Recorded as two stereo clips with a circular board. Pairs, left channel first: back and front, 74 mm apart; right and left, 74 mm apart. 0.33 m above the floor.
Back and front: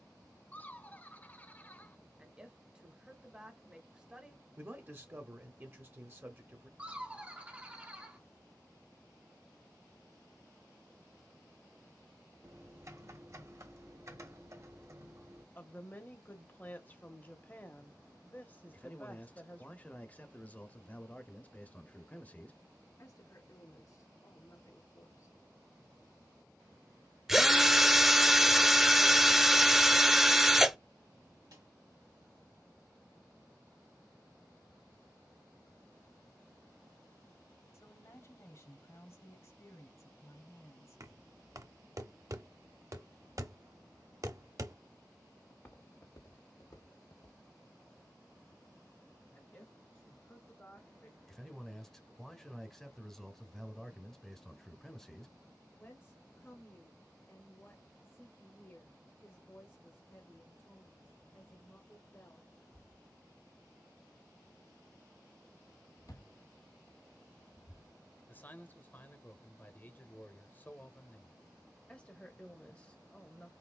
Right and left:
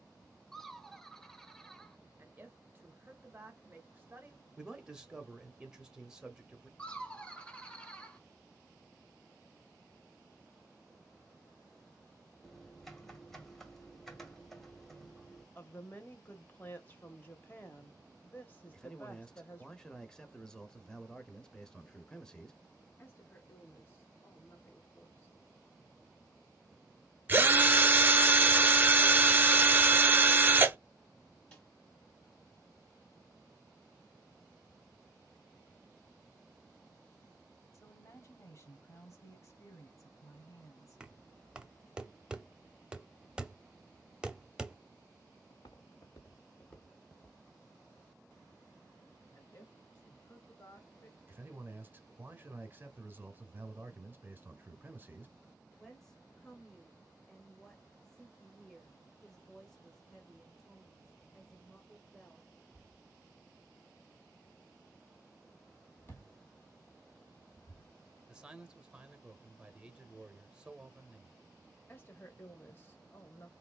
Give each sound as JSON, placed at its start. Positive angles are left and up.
{"t": 0.5, "sound": "laughter", "azimuth_deg": -170, "distance_m": 0.9}
{"t": 2.2, "sound": "a woman speaking", "azimuth_deg": 65, "distance_m": 1.2}
{"t": 4.6, "sound": "a man speaking", "azimuth_deg": 20, "distance_m": 0.9}
{"t": 6.8, "sound": "laughter", "azimuth_deg": -40, "distance_m": 1.5}
{"t": 12.4, "sound": "typing on a keyboard", "azimuth_deg": -5, "distance_m": 1.6}
{"t": 15.6, "sound": "a woman speaking", "azimuth_deg": -135, "distance_m": 1.4}
{"t": 18.7, "sound": "a man speaking", "azimuth_deg": -160, "distance_m": 0.9}
{"t": 23.0, "sound": "a woman speaking", "azimuth_deg": -145, "distance_m": 2.5}
{"t": 27.3, "sound": "a drill", "azimuth_deg": 85, "distance_m": 0.7}
{"t": 31.5, "sound": "a snare drum", "azimuth_deg": -15, "distance_m": 2.5}
{"t": 37.7, "sound": "a woman speaking", "azimuth_deg": -135, "distance_m": 3.0}
{"t": 41.0, "sound": "knocking", "azimuth_deg": 15, "distance_m": 0.8}
{"t": 45.5, "sound": "footsteps", "azimuth_deg": -115, "distance_m": 1.5}
{"t": 49.3, "sound": "a woman speaking", "azimuth_deg": -135, "distance_m": 1.8}
{"t": 51.3, "sound": "a man speaking", "azimuth_deg": 105, "distance_m": 1.0}
{"t": 55.8, "sound": "a woman speaking", "azimuth_deg": -170, "distance_m": 1.2}
{"t": 62.7, "sound": "a thud", "azimuth_deg": -145, "distance_m": 1.8}
{"t": 68.3, "sound": "a man speaking", "azimuth_deg": 150, "distance_m": 0.9}
{"t": 71.9, "sound": "a woman speaking", "azimuth_deg": -120, "distance_m": 1.4}